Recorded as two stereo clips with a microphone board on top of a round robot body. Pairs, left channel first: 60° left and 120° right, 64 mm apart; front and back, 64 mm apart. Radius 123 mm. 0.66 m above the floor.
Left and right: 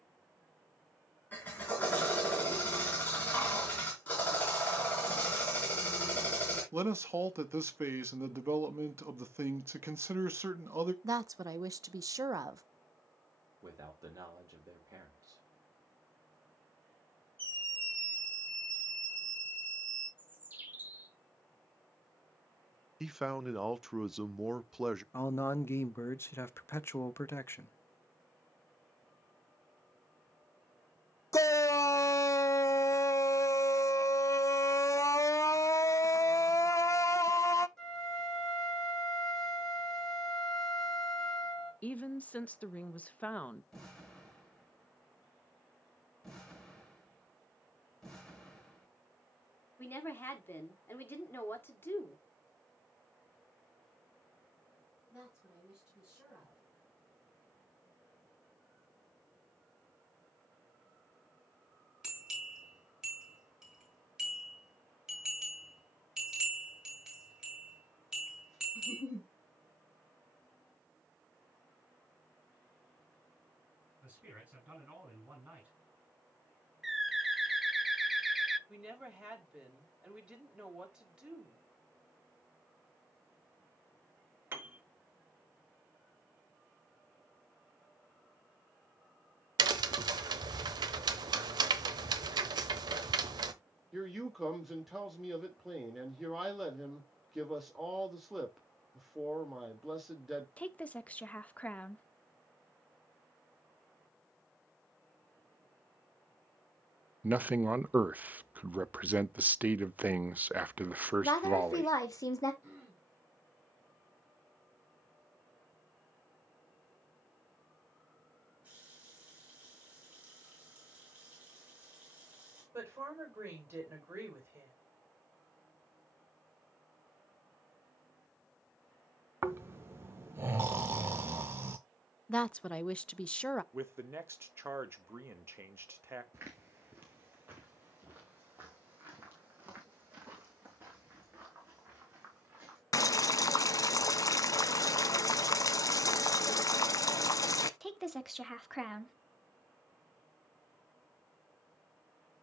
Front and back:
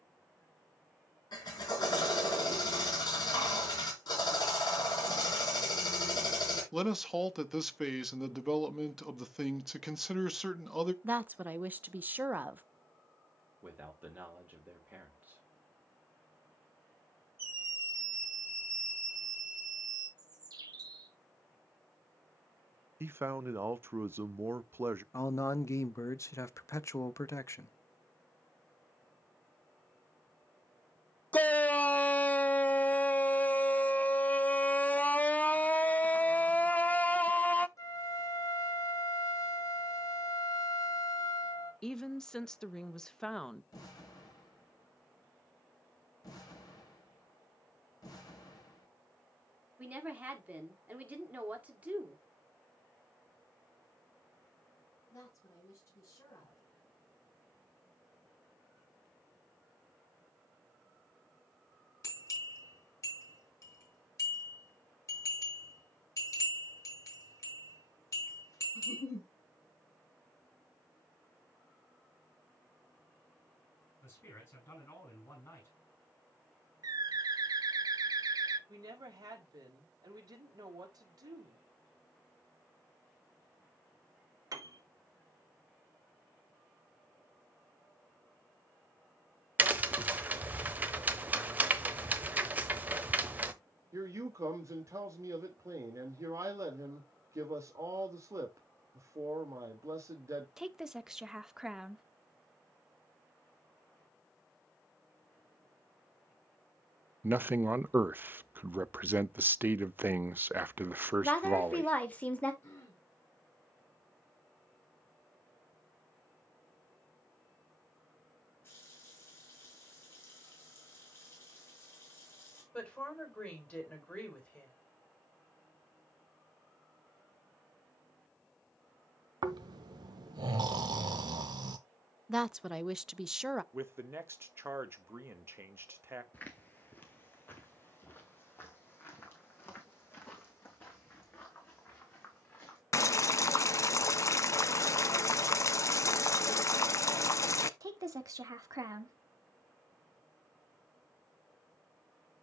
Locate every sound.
1.3 s a drill: 5° right, 4 m
6.7 s a man speaking: 95° right, 1.1 m
11.0 s a woman speaking: 120° right, 0.8 m
13.6 s a man speaking: 120° right, 1.7 m
17.4 s a scream: 120° left, 3 m
20.2 s a bird: straight behind, 1.4 m
23.0 s a man speaking: 160° left, 0.6 m
25.1 s a man speaking: 25° left, 0.6 m
31.3 s a shout: 60° left, 0.7 m
37.8 s a flute: 25° right, 2.5 m
41.8 s a woman speaking: 65° left, 0.7 m
43.7 s an explosion: 25° right, 7 m
49.8 s a woman speaking: 115° left, 2.5 m
55.1 s a woman speaking: 40° right, 6.5 m
62.0 s a bell: 40° right, 4 m
68.8 s a giggle: 50° right, 7 m
74.0 s a man speaking: 50° right, 8 m
76.8 s a bird: 150° left, 0.6 m
78.7 s a woman speaking: 160° left, 4.5 m
84.5 s a piano: 170° right, 1.8 m
89.6 s a crack: 115° right, 0.9 m
93.9 s a man speaking: 155° left, 1.8 m
100.6 s a woman speaking: 105° left, 1.2 m
107.2 s a man speaking: 155° right, 0.5 m
111.2 s a woman speaking: 65° left, 2 m
112.6 s throat clearing: 45° right, 6.5 m
118.6 s a running tap: 50° right, 7 m
122.7 s a woman speaking: 70° right, 3.5 m
129.4 s snoring: 175° right, 0.5 m
132.3 s a woman speaking: 110° left, 0.5 m
133.7 s a man speaking: 145° right, 1.3 m
136.3 s footsteps: 65° right, 0.7 m; by 142.8 s 55° right, 4.5 m
142.9 s boiling: 35° left, 0.6 m
147.8 s a woman speaking: 155° left, 1.6 m